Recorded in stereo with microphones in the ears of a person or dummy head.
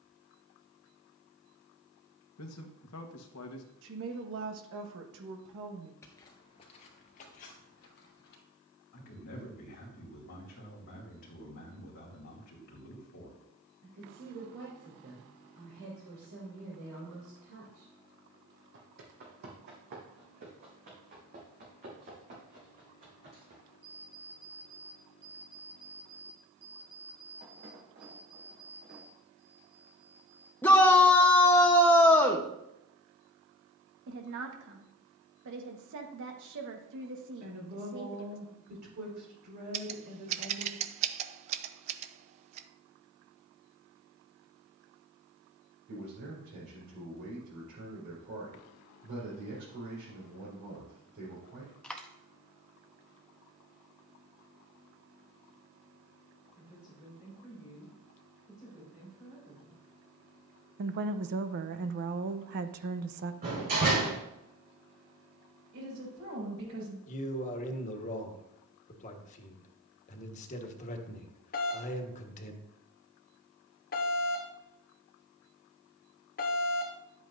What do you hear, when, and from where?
2.4 s a man speaking: 85° left, 1.4 m
3.8 s a woman speaking: 70° right (ahead or behind), 1.6 m
6.0 s footsteps: 15° left (ahead or behind), 1.3 m; by 8.4 s 60° left (ahead or behind), 2.5 m
8.9 s a man speaking: 65° left (ahead or behind), 2.5 m
13.8 s a woman speaking: 60° right (ahead or behind), 3 m
18.7 s footsteps: 60° right (ahead or behind), 3 m; by 23.7 s 40° right (ahead or behind), 7.5 m
23.8 s an alarm clock: 50° right (ahead or behind), 4 m
30.6 s a shout: 10° left (ahead or behind), 1.0 m
34.1 s a woman speaking: 70° right (ahead or behind), 1.4 m
37.4 s a woman speaking: 55° right (ahead or behind), 4.5 m
39.7 s scissors: 40° right (ahead or behind), 0.7 m
45.9 s a man speaking: 60° right (ahead or behind), 4.5 m
51.8 s a dropped coin: 5° left (ahead or behind), 0.6 m
56.6 s a woman speaking: 5° right (ahead or behind), 5.5 m
60.8 s a woman speaking: 55° right (ahead or behind), 0.8 m
63.4 s a door slam: 40° right (ahead or behind), 5 m
65.7 s a woman speaking: 85° right, 5.5 m
67.1 s a man speaking: 40° left (ahead or behind), 1.4 m
71.5 s a doorbell: 45° left (ahead or behind), 1.0 m